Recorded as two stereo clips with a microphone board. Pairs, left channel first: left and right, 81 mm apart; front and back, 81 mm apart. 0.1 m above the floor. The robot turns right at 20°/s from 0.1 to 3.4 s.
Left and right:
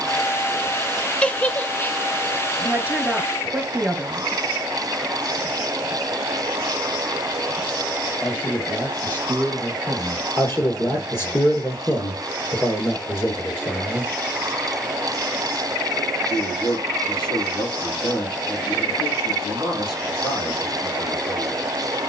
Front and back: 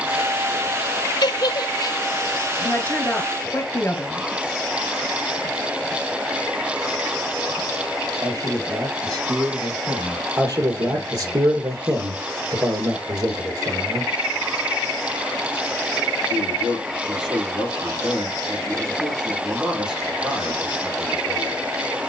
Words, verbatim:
Well, it turned out quite the other way. How should it lack the spirit of a hymn? How should it lack the spirit of a hymn if I were not presented at family? The work was so roughly done that the intention of the modest eyes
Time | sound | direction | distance
1.2 | a giggle | 15° left | 0.6 m
2.6 | a woman speaking | 40° right | 1.2 m
8.2 | a man speaking | 150° left | 2.5 m
10.4 | a man speaking | 145° left | 2.5 m
16.3 | a man speaking | 95° left | 4.5 m